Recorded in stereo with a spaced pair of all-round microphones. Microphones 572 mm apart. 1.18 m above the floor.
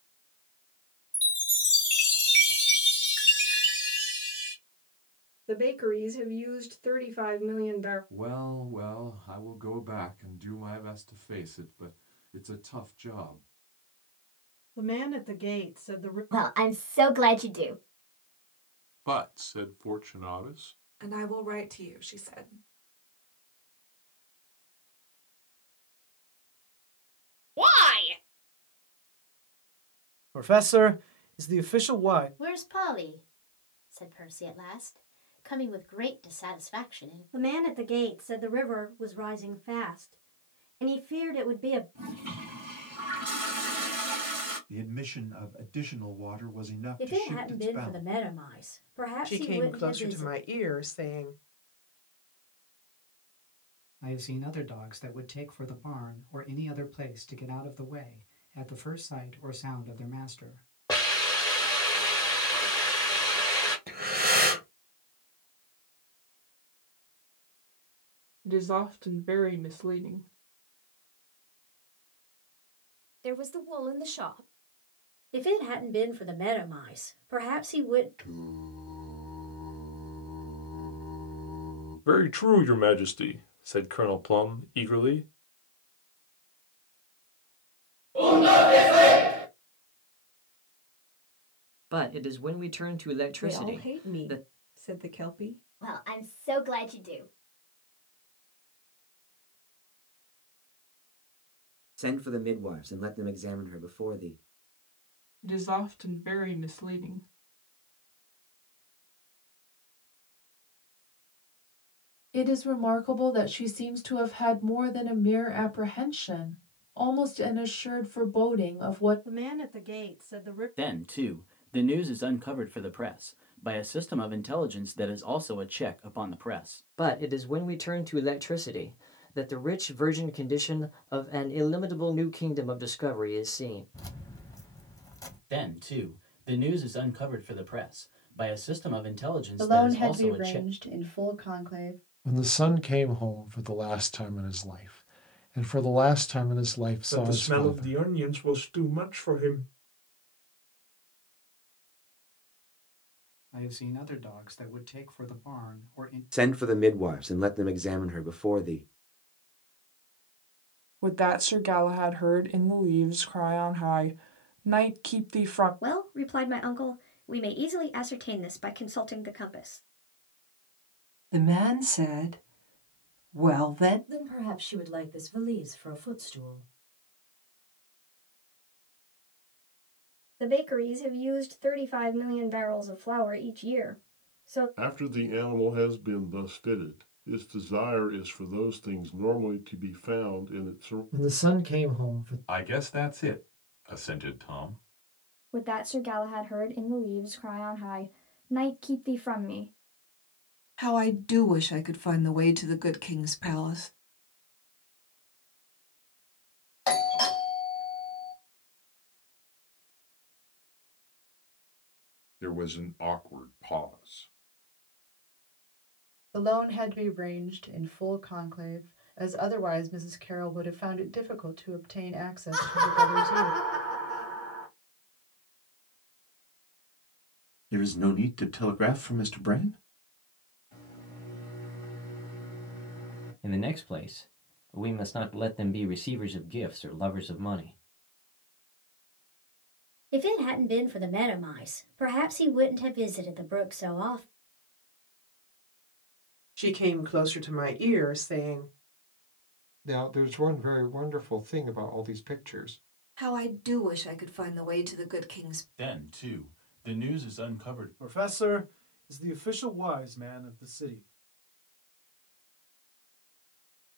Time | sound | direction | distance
1.1 | a chime | 40° left (ahead or behind) | 1.7 m
5.5 | a woman speaking | 15° right (ahead or behind) | 0.9 m
8.1 | a man speaking | 35° right (ahead or behind) | 0.7 m
14.8 | a woman speaking | 20° left (ahead or behind) | 1.2 m
16.3 | a woman speaking | 35° right (ahead or behind) | 0.6 m
19.1 | a man speaking | 35° right (ahead or behind) | 0.5 m
21.0 | a woman speaking | 80° right | 1.4 m
27.6 | a shout | 15° right (ahead or behind) | 0.6 m
30.4 | a man speaking | 75° right (ahead or behind) | 0.6 m
32.4 | a woman speaking | 40° left (ahead or behind) | 1.2 m
37.3 | a woman speaking | 40° right (ahead or behind) | 0.7 m
42.0 | a toilet flushing | 45° right (ahead or behind) | 1.3 m
44.7 | a man speaking | 70° right (ahead or behind) | 1.8 m
47.0 | a woman speaking | 20° left (ahead or behind) | 1.1 m
49.2 | a woman speaking | 60° left (ahead or behind) | 0.7 m
54.0 | a man speaking | 30° left (ahead or behind) | 1.5 m
60.9 | a hiss | 5° left (ahead or behind) | 1.1 m
63.9 | breathing | 15° right (ahead or behind) | 0.7 m
68.5 | a woman speaking | 75° right (ahead or behind) | 0.8 m
73.2 | a woman speaking | 80° right | 0.8 m
75.3 | a woman speaking | 80° right | 1.4 m
78.2 | singing | 45° right (ahead or behind) | 1.5 m
82.1 | a man speaking | 60° left (ahead or behind) | 0.7 m
88.2 | a shout | 65° right (ahead or behind) | 0.9 m
91.9 | a man speaking | 30° right (ahead or behind) | 0.5 m
93.4 | a woman speaking | 40° right (ahead or behind) | 1.2 m
95.8 | a woman speaking | 40° left (ahead or behind) | 1.1 m
102.0 | a man speaking | 30° right (ahead or behind) | 0.7 m
105.4 | a woman speaking | 30° left (ahead or behind) | 1.5 m
112.3 | a woman speaking | 50° left (ahead or behind) | 1.5 m
119.2 | a woman speaking | 55° right (ahead or behind) | 1.6 m
120.8 | a man speaking | 5° right (ahead or behind) | 0.6 m
127.0 | a man speaking | 5° left (ahead or behind) | 0.5 m
133.9 | keys jangling | 5° left (ahead or behind) | 0.6 m
135.5 | a man speaking | 80° right | 1.7 m
139.6 | a woman speaking | 65° right (ahead or behind) | 1.2 m
142.2 | a man speaking | centre (ahead or behind) | 0.6 m
147.1 | a woman speaking | 60° right (ahead or behind) | 1.3 m
153.5 | a man speaking | 40° left (ahead or behind) | 1.1 m
156.3 | a man speaking | centre (ahead or behind) | 0.5 m
161.0 | a woman speaking | 45° right (ahead or behind) | 0.6 m
165.8 | a woman speaking | 20° left (ahead or behind) | 0.8 m
171.3 | a woman speaking | 45° right (ahead or behind) | 0.9 m
174.1 | a woman speaking | 70° right (ahead or behind) | 1.3 m
180.4 | a woman speaking | 45° right (ahead or behind) | 1.5 m
184.8 | a man speaking | 30° right (ahead or behind) | 0.9 m
191.1 | a man speaking | 25° right (ahead or behind) | 0.9 m
192.5 | a man speaking | 45° left (ahead or behind) | 1.6 m
195.5 | a woman speaking | centre (ahead or behind) | 0.7 m
200.8 | a woman speaking | 40° left (ahead or behind) | 0.8 m
206.9 | a doorbell | 40° left (ahead or behind) | 1.0 m
212.4 | a man speaking | 20° left (ahead or behind) | 0.5 m
216.3 | a woman speaking | 70° right (ahead or behind) | 1.6 m
222.5 | laughter | 25° right (ahead or behind) | 0.6 m
227.7 | a man speaking | 25° left (ahead or behind) | 1.2 m
230.7 | a microwave | 50° left (ahead or behind) | 1.3 m
233.4 | a man speaking | 5° left (ahead or behind) | 0.7 m
240.1 | a woman speaking | 85° right | 1.2 m
246.6 | a woman speaking | 60° right (ahead or behind) | 1.2 m
249.8 | a man speaking | 40° right (ahead or behind) | 1.0 m
253.2 | a woman speaking | 70° right (ahead or behind) | 1.2 m
255.8 | a man speaking | 65° right (ahead or behind) | 1.5 m
258.0 | a man speaking | 60° right (ahead or behind) | 1.1 m